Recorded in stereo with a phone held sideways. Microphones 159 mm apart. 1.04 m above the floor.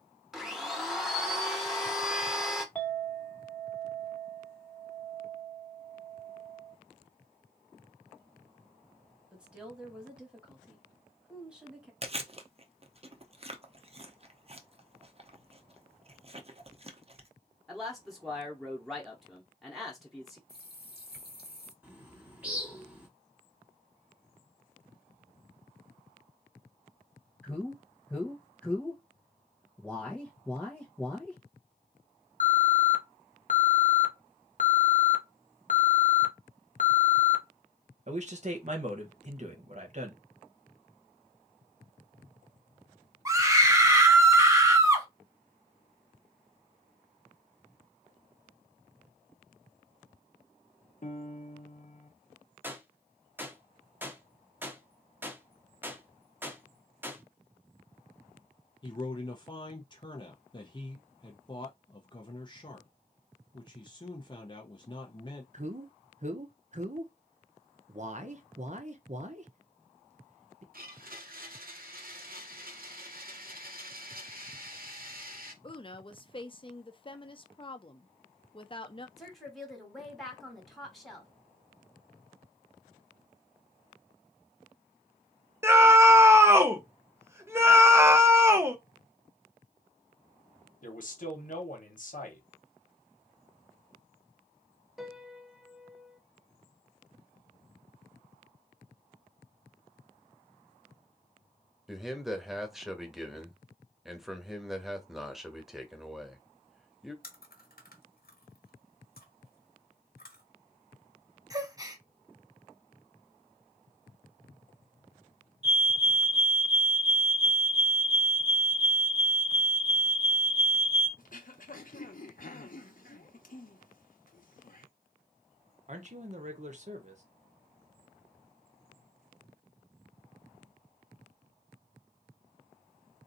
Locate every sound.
0.3 s a blender: centre (ahead or behind), 0.8 m
2.8 s a clink: 10° left (ahead or behind), 1.3 m
9.3 s a woman speaking: 5° right (ahead or behind), 1.5 m
12.0 s chewing: 40° right (ahead or behind), 0.6 m
17.7 s a man speaking: centre (ahead or behind), 0.9 m
20.5 s a running tap: 90° left, 1.4 m
21.8 s a bird: 10° right (ahead or behind), 1.4 m
27.4 s a man speaking: 5° left (ahead or behind), 0.7 m
32.4 s an alarm: 50° left (ahead or behind), 0.6 m
38.1 s a man speaking: 50° right (ahead or behind), 1.0 m
43.2 s a scream: 20° right (ahead or behind), 1.3 m
51.0 s a piano: 50° left (ahead or behind), 0.7 m
52.6 s a gunshot: 15° right (ahead or behind), 0.7 m
58.8 s a man speaking: 30° left (ahead or behind), 0.6 m
65.5 s a man speaking: 50° right (ahead or behind), 0.7 m
70.7 s a blender: 65° right (ahead or behind), 0.8 m
75.6 s a woman speaking: 30° left (ahead or behind), 0.5 m
79.2 s a woman speaking: centre (ahead or behind), 1.6 m
85.6 s a scream: 15° right (ahead or behind), 0.5 m
90.8 s a man speaking: 55° left (ahead or behind), 1.3 m
95.0 s a piano: centre (ahead or behind), 0.6 m
101.9 s a man speaking: centre (ahead or behind), 0.9 m
107.2 s chewing: 75° left (ahead or behind), 1.3 m
111.5 s a gasp: 25° right (ahead or behind), 0.7 m
115.6 s a fire alarm: 40° right (ahead or behind), 1.8 m
121.2 s throat clearing: 60° left (ahead or behind), 0.7 m
125.9 s a man speaking: 50° right (ahead or behind), 0.9 m